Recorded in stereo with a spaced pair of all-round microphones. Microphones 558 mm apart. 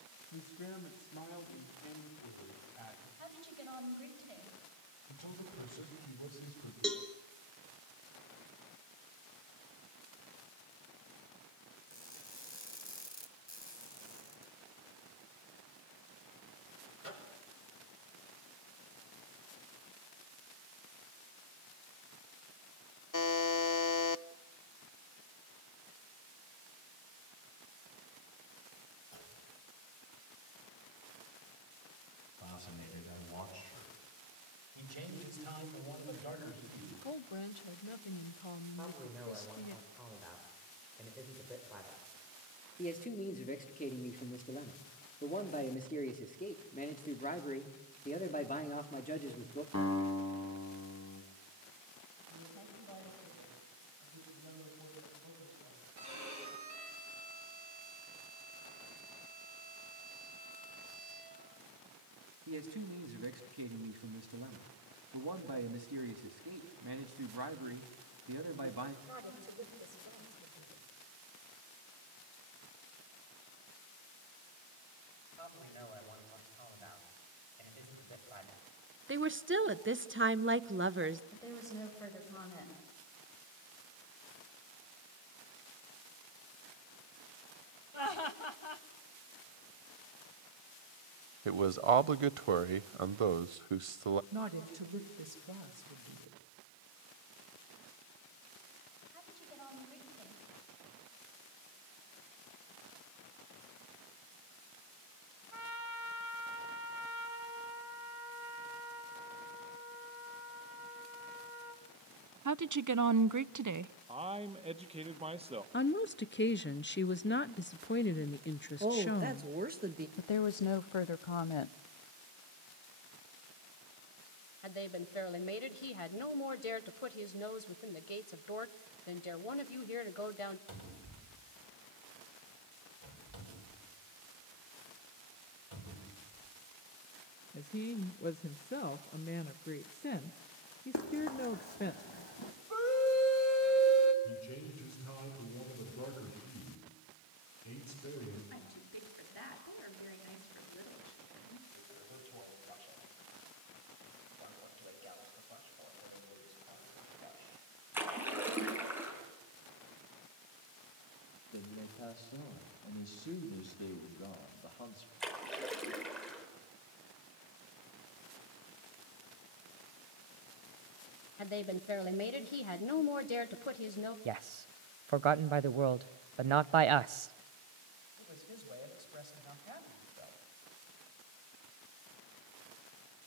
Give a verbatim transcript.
Miss Graham smiled intensely at him. How did you get on in Greek today? He told the person he was his pupil. Fascinated, I watched her. He changed his time to one of the gardeners with you. Old Branch had nothing in common. Probably know I want to call about, and it isn't a bit clever. He has two means of extricating me from this dilemma. The one by a mysterious escape, managed through bribery, the other by buying off my judges with books. He has two means of extricating me from this dilemma. The one by a mysterious escape, managed through bribery, the other by buying... Probably know I want to call about, and it isn't a bit private. They were still at this time like lovers. But there was no further comment. It was obligatory on those who select. Not if to lift this vase would be it. How did you get on the Greek thing? How did you get on in Greek today? I'm educated myself. On most occasions, she was not disappointed in the interest oh, shown. Oh, that's worse than being... But there was no further comment. Had they been fairly mated, he had no more dared to put his nose within the gates of Dort than dare one of you here to go down... As he was himself a man of great sense, he spared no expense. He changed his time to one of the darker feet. Ain't sparing. I'm too big for that. They are very nice for little children. It's a virtual discussion. One more to a gallus the flesh for the words on the Then they passed on, and as soon as they were gone, the huntsman. Had they been fairly mated, he had no more dared to put his nose... Yes, forgotten by the world, but not by us. It was his way of expressing how happy he felt.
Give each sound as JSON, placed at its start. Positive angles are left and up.
{"t": 0.3, "sound": "a man speaking", "side_deg": 75, "distance_m": 2.0}
{"t": 3.2, "sound": "a woman speaking", "side_deg": -70, "distance_m": 6.5}
{"t": 5.1, "sound": "a man speaking", "side_deg": 65, "distance_m": 5.0}
{"t": 6.8, "sound": "a cowbell", "side_deg": 0, "distance_m": 3.0}
{"t": 11.9, "sound": "crushing", "side_deg": 50, "distance_m": 4.5}
{"t": 17.0, "sound": "a microwave", "side_deg": 80, "distance_m": 6.5}
{"t": 23.1, "sound": "a buzzer", "side_deg": 35, "distance_m": 0.8}
{"t": 29.1, "sound": "a clunk", "side_deg": 85, "distance_m": 6.5}
{"t": 32.4, "sound": "a man speaking", "side_deg": 50, "distance_m": 8.5}
{"t": 34.8, "sound": "a man speaking", "side_deg": -65, "distance_m": 6.5}
{"t": 37.0, "sound": "a woman speaking", "side_deg": 65, "distance_m": 1.1}
{"t": 38.8, "sound": "a man speaking", "side_deg": 0, "distance_m": 5.0}
{"t": 42.8, "sound": "a man speaking", "side_deg": 15, "distance_m": 2.5}
{"t": 49.7, "sound": "a guitar", "side_deg": 30, "distance_m": 5.0}
{"t": 52.3, "sound": "a woman speaking", "side_deg": -55, "distance_m": 9.0}
{"t": 56.0, "sound": "a violin", "side_deg": -35, "distance_m": 7.5}
{"t": 62.5, "sound": "a man speaking", "side_deg": -45, "distance_m": 2.0}
{"t": 69.0, "sound": "a woman speaking", "side_deg": 85, "distance_m": 7.0}
{"t": 75.4, "sound": "a man speaking", "side_deg": -70, "distance_m": 6.5}
{"t": 79.1, "sound": "a woman speaking", "side_deg": -25, "distance_m": 0.9}
{"t": 81.3, "sound": "a woman speaking", "side_deg": 5, "distance_m": 7.5}
{"t": 87.9, "sound": "laughter", "side_deg": 60, "distance_m": 1.8}
{"t": 91.5, "sound": "a man speaking", "side_deg": -80, "distance_m": 0.7}
{"t": 94.3, "sound": "a woman speaking", "side_deg": -75, "distance_m": 1.8}
{"t": 99.1, "sound": "a woman speaking", "side_deg": 75, "distance_m": 7.0}
{"t": 105.5, "sound": "a trumpet", "side_deg": -75, "distance_m": 3.5}
{"t": 112.5, "sound": "a woman speaking", "side_deg": -35, "distance_m": 0.5}
{"t": 114.1, "sound": "a man speaking", "side_deg": -10, "distance_m": 1.1}
{"t": 115.7, "sound": "a woman speaking", "side_deg": 20, "distance_m": 0.6}
{"t": 118.8, "sound": "a woman speaking", "side_deg": -15, "distance_m": 1.4}
{"t": 120.2, "sound": "a woman speaking", "side_deg": 65, "distance_m": 0.6}
{"t": 124.6, "sound": "a woman speaking", "side_deg": 75, "distance_m": 1.4}
{"t": 130.7, "sound": "a cupboard door", "side_deg": -65, "distance_m": 5.5}
{"t": 137.5, "sound": "a woman speaking", "side_deg": 20, "distance_m": 0.6}
{"t": 140.9, "sound": "running footsteps", "side_deg": 50, "distance_m": 3.0}
{"t": 142.7, "sound": "a scream", "side_deg": -80, "distance_m": 6.0}
{"t": 144.2, "sound": "a man speaking", "side_deg": 30, "distance_m": 6.5}
{"t": 148.5, "sound": "a woman speaking", "side_deg": 50, "distance_m": 4.0}
{"t": 151.8, "sound": "a toilet flushing", "side_deg": 60, "distance_m": 5.5}
{"t": 157.9, "sound": "a splash", "side_deg": -5, "distance_m": 6.0}
{"t": 161.5, "sound": "a man speaking", "side_deg": 70, "distance_m": 2.5}
{"t": 165.2, "sound": "a splash", "side_deg": 0, "distance_m": 4.5}
{"t": 171.4, "sound": "a woman speaking", "side_deg": 65, "distance_m": 1.2}
{"t": 174.2, "sound": "a man speaking", "side_deg": -65, "distance_m": 0.5}
{"t": 178.2, "sound": "a man speaking", "side_deg": 65, "distance_m": 5.0}